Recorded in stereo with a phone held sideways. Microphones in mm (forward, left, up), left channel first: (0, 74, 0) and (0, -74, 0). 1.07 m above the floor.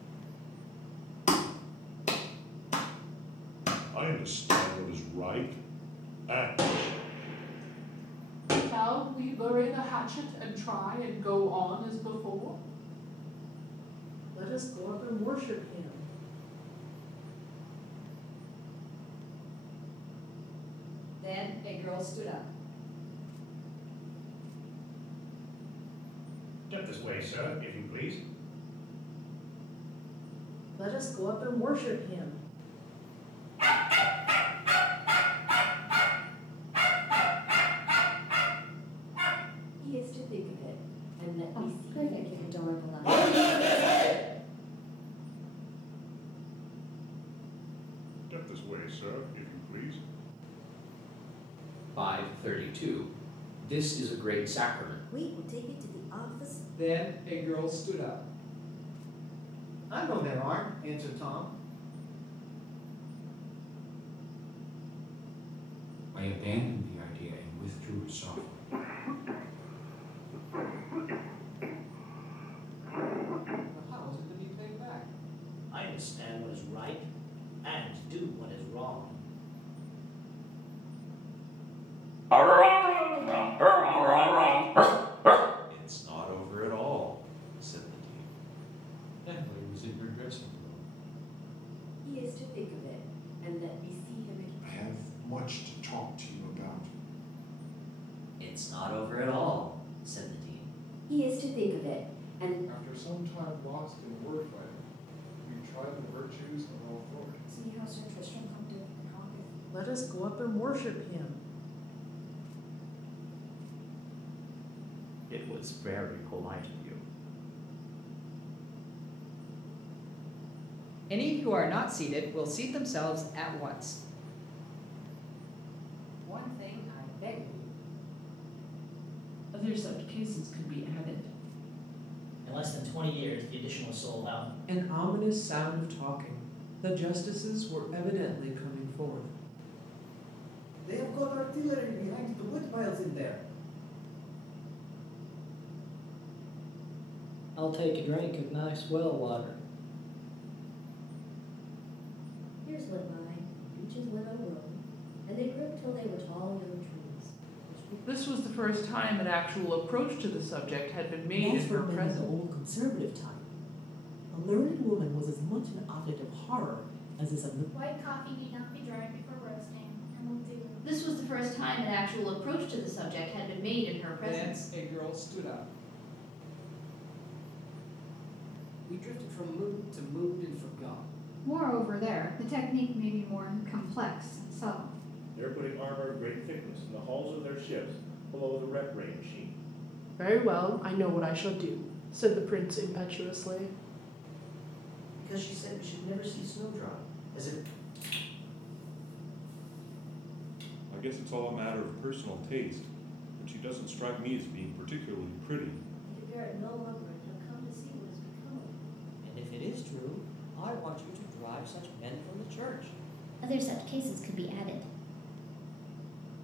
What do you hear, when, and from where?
1.3 s a clap: 55° left (ahead or behind), 0.7 m
3.9 s a man speaking: 50° right (ahead or behind), 0.6 m
6.6 s a gunshot: 20° right (ahead or behind), 1.0 m
8.7 s a woman speaking: 25° right (ahead or behind), 1.7 m
14.3 s a woman speaking: 50° right (ahead or behind), 1.3 m
21.2 s a woman speaking: 30° left (ahead or behind), 2 m
26.7 s a man speaking: 40° right (ahead or behind), 1.3 m
30.8 s a woman speaking: 10° left (ahead or behind), 1.8 m
33.6 s a dog barking: 45° right (ahead or behind), 0.9 m
39.8 s a woman speaking: 40° right (ahead or behind), 0.8 m
41.5 s a woman speaking: 35° left (ahead or behind), 0.8 m
43.0 s a shout: 45° left (ahead or behind), 0.8 m
48.3 s a man speaking: 40° right (ahead or behind), 0.6 m
52.0 s a man speaking: 40° right (ahead or behind), 1.1 m
55.1 s a woman speaking: 20° left (ahead or behind), 0.6 m
56.8 s a woman speaking: 55° left (ahead or behind), 1.3 m
59.9 s a man speaking: 15° right (ahead or behind), 0.8 m
66.1 s a man speaking: 40° right (ahead or behind), 1.1 m
68.4 s a cough: 10° right (ahead or behind), 0.6 m
73.8 s a man speaking: 35° right (ahead or behind), 0.9 m
75.7 s a man speaking: 15° right (ahead or behind), 1.3 m
82.3 s a dog barking: 10° right (ahead or behind), 0.6 m
85.7 s a man speaking: 40° right (ahead or behind), 0.7 m
89.2 s a man speaking: 40° left (ahead or behind), 0.8 m
92.0 s a woman speaking: 65° left (ahead or behind), 1.5 m
94.6 s a man speaking: 70° left (ahead or behind), 0.9 m
98.4 s a man speaking: 30° right (ahead or behind), 1.2 m
101.1 s a woman speaking: 65° right (ahead or behind), 1.6 m
102.7 s a man speaking: 65° left (ahead or behind), 2 m
107.5 s a woman speaking: 65° right (ahead or behind), 1.6 m
109.7 s a woman speaking: 20° left (ahead or behind), 0.5 m
115.3 s a man speaking: 15° right (ahead or behind), 0.5 m
121.1 s a woman speaking: centre (ahead or behind), 0.5 m
126.3 s a man speaking: 45° right (ahead or behind), 1.0 m
129.5 s a woman speaking: 5° right (ahead or behind), 1.0 m
132.4 s a man speaking: 65° right (ahead or behind), 1.7 m
134.7 s a woman speaking: 65° right (ahead or behind), 0.7 m
140.9 s a man speaking: 45° left (ahead or behind), 1.8 m
147.6 s a man speaking: 40° left (ahead or behind), 0.7 m
152.7 s a woman speaking: 80° left, 1.4 m
158.1 s a woman speaking: 10° left (ahead or behind), 0.6 m
161.3 s a woman speaking: 35° right (ahead or behind), 0.7 m
167.7 s a woman speaking: 20° right (ahead or behind), 1.7 m
170.8 s a woman speaking: 55° left (ahead or behind), 1.8 m
174.2 s a woman speaking: 40° left (ahead or behind), 0.7 m
178.9 s a man speaking: centre (ahead or behind), 1.4 m
181.4 s a woman speaking: 5° left (ahead or behind), 0.8 m
185.4 s a man speaking: 55° right (ahead or behind), 1.7 m
190.2 s a woman speaking: 10° right (ahead or behind), 0.6 m
195.2 s a man speaking: 40° left (ahead or behind), 1.8 m
197.7 s a pop: 80° right, 1.9 m
200.9 s a man speaking: 55° right (ahead or behind), 0.6 m
206.0 s a woman speaking: 55° left (ahead or behind), 1.6 m
209.2 s a man speaking: 50° left (ahead or behind), 0.5 m
213.4 s a woman speaking: 60° right (ahead or behind), 0.5 m